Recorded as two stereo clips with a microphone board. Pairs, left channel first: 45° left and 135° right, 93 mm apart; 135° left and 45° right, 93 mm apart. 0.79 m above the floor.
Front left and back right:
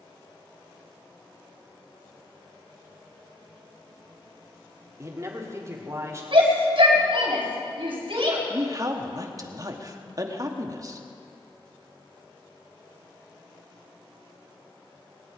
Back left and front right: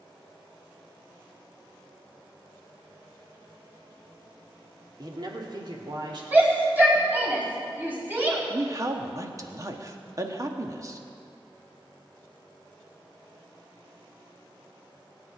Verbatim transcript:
You'd never figured why... Sh this strict anus! You see? We have a right to life and happiness.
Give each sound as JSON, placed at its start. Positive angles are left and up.
{"t": 5.0, "sound": "a man speaking", "azimuth_deg": -80, "distance_m": 1.7}
{"t": 6.3, "sound": "a shout", "azimuth_deg": -115, "distance_m": 4.5}
{"t": 8.5, "sound": "a man speaking", "azimuth_deg": -90, "distance_m": 1.2}